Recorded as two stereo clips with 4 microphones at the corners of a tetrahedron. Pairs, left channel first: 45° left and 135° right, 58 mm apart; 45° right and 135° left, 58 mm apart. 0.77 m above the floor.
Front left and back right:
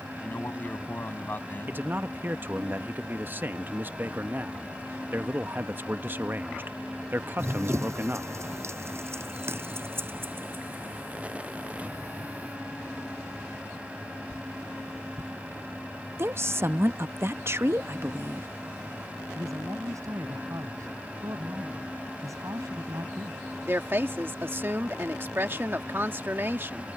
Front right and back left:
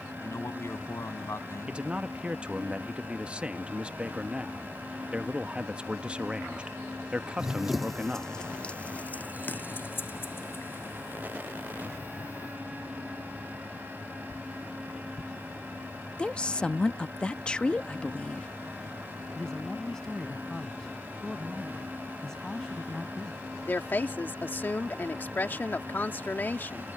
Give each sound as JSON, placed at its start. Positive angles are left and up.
{"t": 0.2, "sound": "a man speaking", "azimuth_deg": -10}
{"t": 1.7, "sound": "a man speaking", "azimuth_deg": -165}
{"t": 7.4, "sound": "running footsteps", "azimuth_deg": -145}
{"t": 14.3, "sound": "a whoosh", "azimuth_deg": -150}
{"t": 16.2, "sound": "a woman speaking", "azimuth_deg": -110}
{"t": 19.4, "sound": "a man speaking", "azimuth_deg": -125}
{"t": 23.6, "sound": "a woman speaking", "azimuth_deg": -95}